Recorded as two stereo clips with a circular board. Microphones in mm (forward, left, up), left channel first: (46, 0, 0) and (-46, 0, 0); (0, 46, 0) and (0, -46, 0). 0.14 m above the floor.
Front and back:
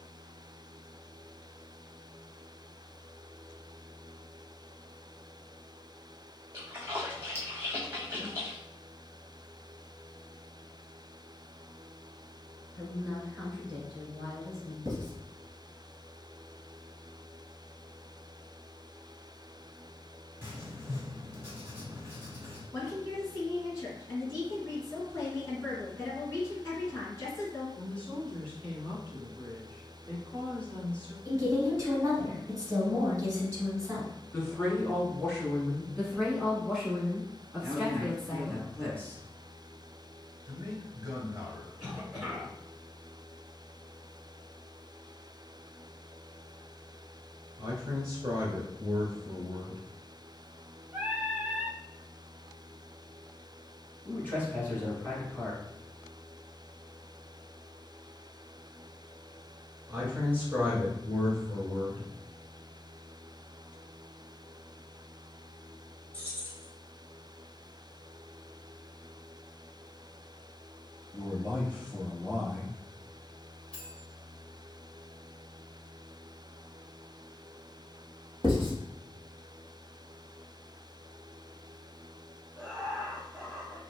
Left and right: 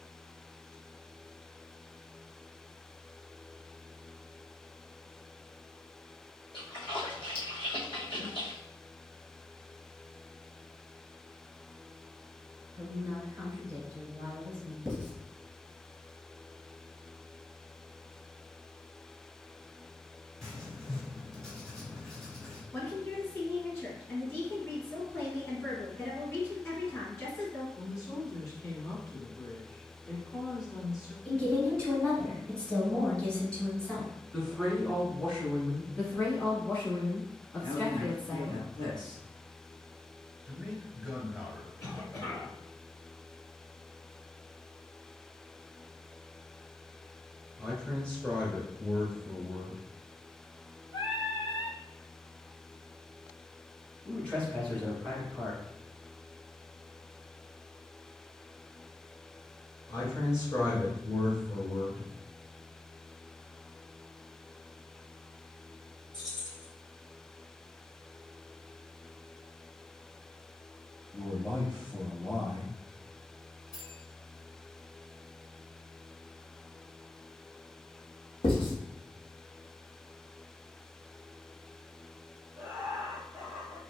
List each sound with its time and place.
6.5 s a splash: 110° left, 1.3 m
12.7 s a woman speaking: 105° right, 1.7 m
14.8 s writing: 175° left, 1.6 m
20.4 s writing: 175° left, 1.4 m
22.7 s a woman speaking: 40° left, 1.9 m
27.8 s a woman speaking: 70° left, 1.5 m
31.2 s a woman speaking: 160° left, 1.5 m
34.3 s a woman speaking: 10° left, 1.6 m
36.0 s a woman speaking: 95° left, 1.1 m
37.6 s a man speaking: 70° left, 2.0 m
40.5 s a man speaking: 170° left, 1.5 m
41.8 s a cough: 95° left, 2.0 m
47.6 s a man speaking: 165° left, 1.3 m
50.9 s singing: 105° left, 0.7 m
54.0 s a man speaking: 30° left, 1.2 m
59.9 s a man speaking: 120° left, 1.4 m
66.1 s keys jangling: 65° left, 1.5 m
71.1 s a man speaking: 75° left, 1.8 m
73.7 s a bell: 75° left, 1.7 m
78.4 s writing: 90° left, 1.8 m
82.5 s laughter: 120° right, 1.1 m